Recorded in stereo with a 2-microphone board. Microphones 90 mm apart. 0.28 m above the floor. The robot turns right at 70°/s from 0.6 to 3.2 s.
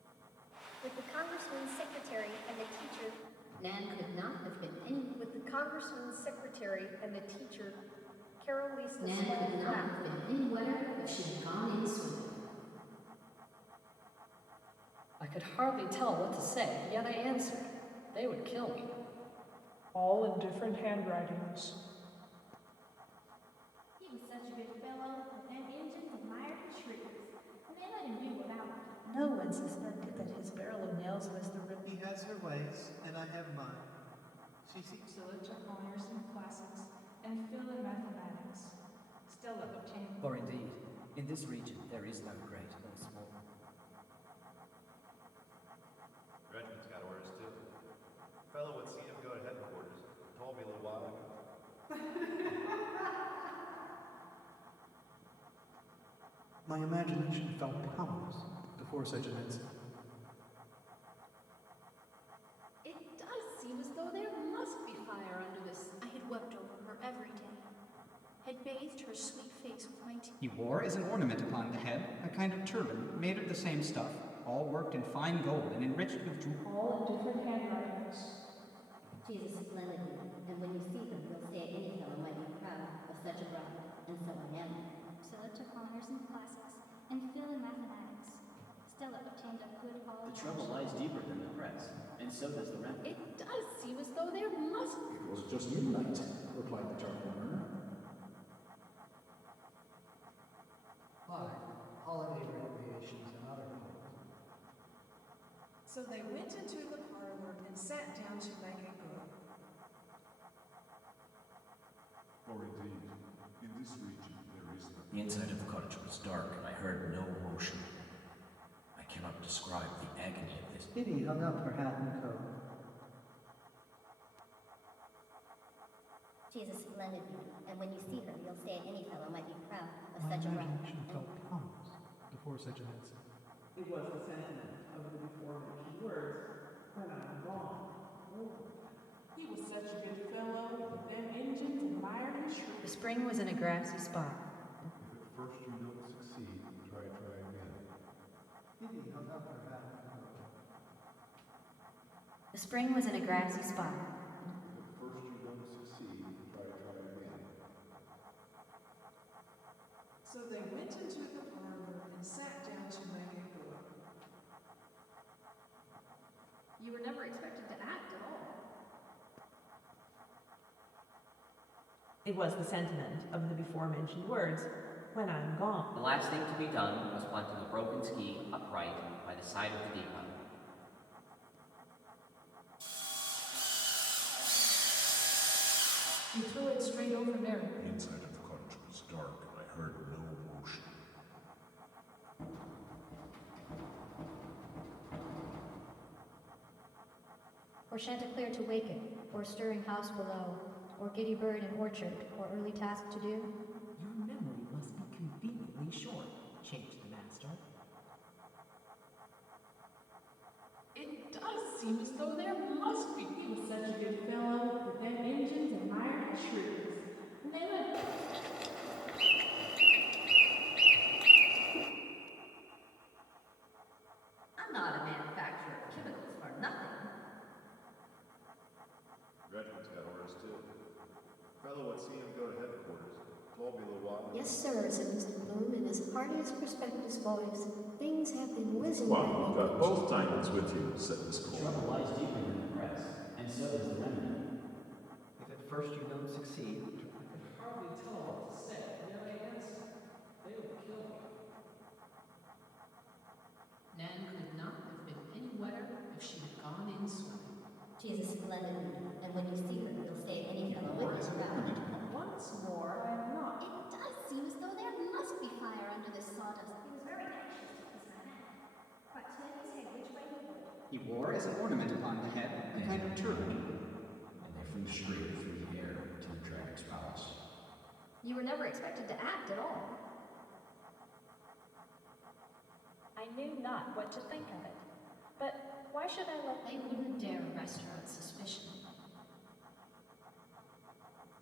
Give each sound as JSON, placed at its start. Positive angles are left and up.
{"t": 0.8, "sound": "a woman speaking", "side_deg": -5, "distance_m": 1.0}
{"t": 3.6, "sound": "a woman speaking", "side_deg": -25, "distance_m": 1.2}
{"t": 5.2, "sound": "a woman speaking", "side_deg": 20, "distance_m": 1.0}
{"t": 9.0, "sound": "a woman speaking", "side_deg": -70, "distance_m": 3.0}
{"t": 15.2, "sound": "a man speaking", "side_deg": -15, "distance_m": 1.1}
{"t": 19.9, "sound": "a woman speaking", "side_deg": 10, "distance_m": 0.9}
{"t": 24.0, "sound": "a woman speaking", "side_deg": -55, "distance_m": 1.7}
{"t": 29.0, "sound": "a woman speaking", "side_deg": -5, "distance_m": 1.6}
{"t": 31.9, "sound": "a man speaking", "side_deg": -35, "distance_m": 1.6}
{"t": 35.1, "sound": "a woman speaking", "side_deg": -5, "distance_m": 4.5}
{"t": 40.2, "sound": "a man speaking", "side_deg": -20, "distance_m": 0.9}
{"t": 46.5, "sound": "a man speaking", "side_deg": -20, "distance_m": 1.5}
{"t": 51.9, "sound": "laughter", "side_deg": -30, "distance_m": 4.5}
{"t": 56.6, "sound": "a man speaking", "side_deg": -40, "distance_m": 1.7}
{"t": 62.8, "sound": "a woman speaking", "side_deg": -35, "distance_m": 2.0}
{"t": 66.0, "sound": "a woman speaking", "side_deg": -5, "distance_m": 1.0}
{"t": 70.4, "sound": "a man speaking", "side_deg": 5, "distance_m": 1.4}
{"t": 76.6, "sound": "a woman speaking", "side_deg": -65, "distance_m": 3.0}
{"t": 79.2, "sound": "a woman speaking", "side_deg": -65, "distance_m": 3.0}
{"t": 85.2, "sound": "a woman speaking", "side_deg": -60, "distance_m": 2.0}
{"t": 90.2, "sound": "a man speaking", "side_deg": -20, "distance_m": 3.5}
{"t": 93.0, "sound": "a woman speaking", "side_deg": 15, "distance_m": 0.9}
{"t": 95.1, "sound": "a man speaking", "side_deg": -65, "distance_m": 2.5}
{"t": 101.3, "sound": "a man speaking", "side_deg": -40, "distance_m": 3.0}
{"t": 105.9, "sound": "a woman speaking", "side_deg": -25, "distance_m": 1.6}
{"t": 112.5, "sound": "a man speaking", "side_deg": -50, "distance_m": 1.5}
{"t": 115.1, "sound": "a man speaking", "side_deg": -25, "distance_m": 1.5}
{"t": 121.0, "sound": "a man speaking", "side_deg": -25, "distance_m": 1.0}
{"t": 126.5, "sound": "a woman speaking", "side_deg": -25, "distance_m": 0.9}
{"t": 130.2, "sound": "a man speaking", "side_deg": 0, "distance_m": 1.3}
{"t": 133.8, "sound": "a woman speaking", "side_deg": 25, "distance_m": 3.0}
{"t": 139.4, "sound": "a woman speaking", "side_deg": -75, "distance_m": 4.5}
{"t": 142.8, "sound": "a woman speaking", "side_deg": 10, "distance_m": 0.9}
{"t": 145.0, "sound": "a man speaking", "side_deg": -40, "distance_m": 3.0}
{"t": 148.8, "sound": "a man speaking", "side_deg": -50, "distance_m": 2.5}
{"t": 152.5, "sound": "a woman speaking", "side_deg": -20, "distance_m": 1.3}
{"t": 154.6, "sound": "a man speaking", "side_deg": -75, "distance_m": 4.5}
{"t": 160.2, "sound": "a woman speaking", "side_deg": -45, "distance_m": 3.5}
{"t": 166.8, "sound": "a woman speaking", "side_deg": -50, "distance_m": 2.5}
{"t": 172.2, "sound": "a woman speaking", "side_deg": 30, "distance_m": 1.2}
{"t": 175.9, "sound": "a man speaking", "side_deg": -20, "distance_m": 2.5}
{"t": 182.8, "sound": "a drill", "side_deg": -80, "distance_m": 4.0}
{"t": 186.3, "sound": "a woman speaking", "side_deg": 0, "distance_m": 1.9}
{"t": 187.8, "sound": "a man speaking", "side_deg": -35, "distance_m": 1.3}
{"t": 192.4, "sound": "a rattle", "side_deg": 15, "distance_m": 4.5}
{"t": 197.9, "sound": "a woman speaking", "side_deg": 15, "distance_m": 1.0}
{"t": 204.0, "sound": "a woman speaking", "side_deg": 20, "distance_m": 1.2}
{"t": 210.9, "sound": "a woman speaking", "side_deg": -25, "distance_m": 2.5}
{"t": 213.4, "sound": "a woman speaking", "side_deg": -70, "distance_m": 3.0}
{"t": 217.9, "sound": "a bird", "side_deg": -10, "distance_m": 0.7}
{"t": 224.6, "sound": "a woman speaking", "side_deg": 15, "distance_m": 4.0}
{"t": 229.5, "sound": "a man speaking", "side_deg": -55, "distance_m": 2.5}
{"t": 234.3, "sound": "a woman speaking", "side_deg": -25, "distance_m": 1.4}
{"t": 239.1, "sound": "a man speaking", "side_deg": -65, "distance_m": 2.5}
{"t": 241.4, "sound": "a man speaking", "side_deg": -10, "distance_m": 2.5}
{"t": 245.4, "sound": "a man speaking", "side_deg": 15, "distance_m": 2.0}
{"t": 247.2, "sound": "a man speaking", "side_deg": 0, "distance_m": 4.0}
{"t": 253.9, "sound": "a woman speaking", "side_deg": 15, "distance_m": 3.5}
{"t": 258.0, "sound": "a woman speaking", "side_deg": -75, "distance_m": 5.0}
{"t": 260.7, "sound": "a man speaking", "side_deg": -60, "distance_m": 3.0}
{"t": 262.1, "sound": "a woman speaking", "side_deg": -60, "distance_m": 2.5}
{"t": 263.6, "sound": "a woman speaking", "side_deg": -55, "distance_m": 1.9}
{"t": 266.8, "sound": "a man speaking", "side_deg": 15, "distance_m": 3.5}
{"t": 270.9, "sound": "a man speaking", "side_deg": -60, "distance_m": 2.5}
{"t": 272.7, "sound": "a man speaking", "side_deg": -65, "distance_m": 5.0}
{"t": 278.2, "sound": "a woman speaking", "side_deg": 35, "distance_m": 1.1}
{"t": 283.2, "sound": "a woman speaking", "side_deg": 25, "distance_m": 0.9}
{"t": 286.6, "sound": "a woman speaking", "side_deg": 5, "distance_m": 2.0}